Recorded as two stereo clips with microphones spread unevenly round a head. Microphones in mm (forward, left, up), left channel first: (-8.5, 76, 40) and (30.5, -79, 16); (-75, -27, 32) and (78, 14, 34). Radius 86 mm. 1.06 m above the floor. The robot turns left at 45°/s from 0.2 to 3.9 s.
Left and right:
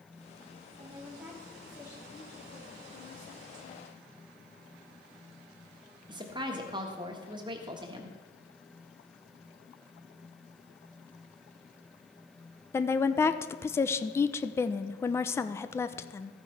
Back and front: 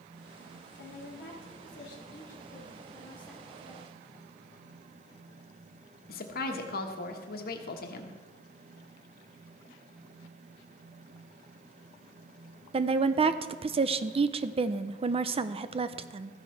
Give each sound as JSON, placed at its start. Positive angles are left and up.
{"t": 0.8, "sound": "a woman speaking", "azimuth_deg": -135, "distance_m": 2.5}
{"t": 6.1, "sound": "a woman speaking", "azimuth_deg": -135, "distance_m": 1.3}
{"t": 12.7, "sound": "a woman speaking", "azimuth_deg": 30, "distance_m": 0.5}